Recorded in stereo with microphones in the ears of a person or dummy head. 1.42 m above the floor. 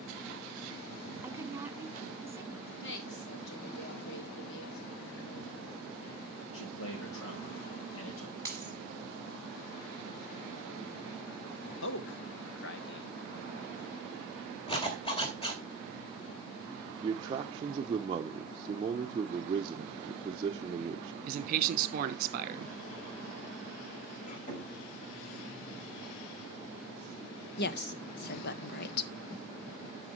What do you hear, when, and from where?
1.2 s a woman speaking: 15° right (ahead or behind), 1.7 m
2.8 s a woman speaking: 70° left (ahead or behind), 3.5 m
6.5 s a man speaking: 75° left (ahead or behind), 2.5 m
8.4 s a dropped coin: 10° left (ahead or behind), 3.5 m
11.8 s a man speaking: 65° left (ahead or behind), 1.0 m
14.7 s a zipper: 25° left (ahead or behind), 2.5 m
17.0 s a man speaking: 25° right (ahead or behind), 0.7 m
21.3 s a man speaking: 45° right (ahead or behind), 1.1 m
24.2 s a squeak: 40° left (ahead or behind), 4 m
27.6 s a woman speaking: 60° left (ahead or behind), 1.0 m